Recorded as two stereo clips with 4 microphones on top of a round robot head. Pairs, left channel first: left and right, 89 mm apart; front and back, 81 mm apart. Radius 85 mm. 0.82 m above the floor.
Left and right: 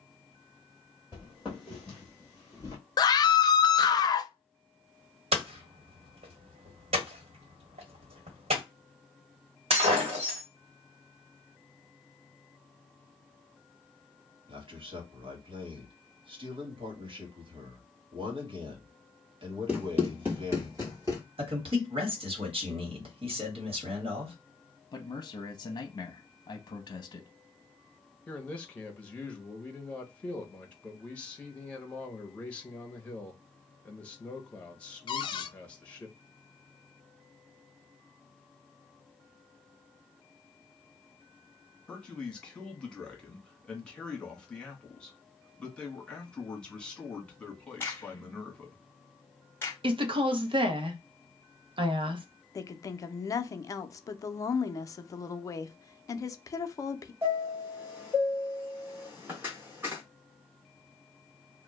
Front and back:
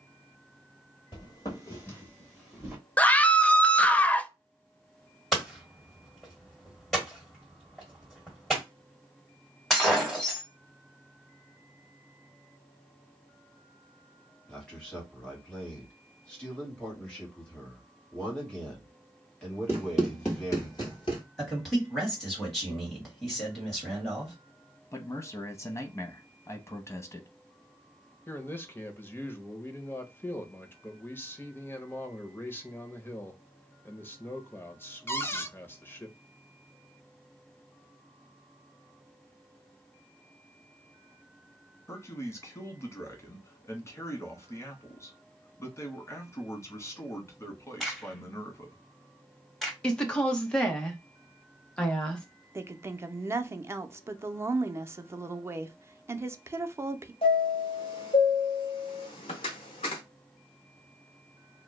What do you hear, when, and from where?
1.1 s footsteps: 20° right, 0.9 m; by 2.8 s 105° left, 0.9 m
3.0 s a scream: 70° left, 0.5 m
5.3 s hammering: 90° right, 1.4 m
9.7 s breaking glass: 90° right, 1.4 m
14.5 s a man speaking: 80° right, 1.2 m
19.7 s running footsteps: 150° right, 0.8 m; by 21.2 s 20° right, 1.1 m
21.4 s a man speaking: 85° right, 1.5 m
24.9 s a man speaking: 50° left, 0.7 m
28.3 s a man speaking: 30° left, 0.7 m
35.1 s a cupboard door: 60° left, 0.6 m
41.9 s a man speaking: 15° left, 1.1 m
47.8 s a crack: 90° left, 1.0 m
49.8 s a woman speaking: 80° right, 0.6 m
52.5 s a woman speaking: 130° left, 0.6 m
57.2 s a chime: 15° right, 0.5 m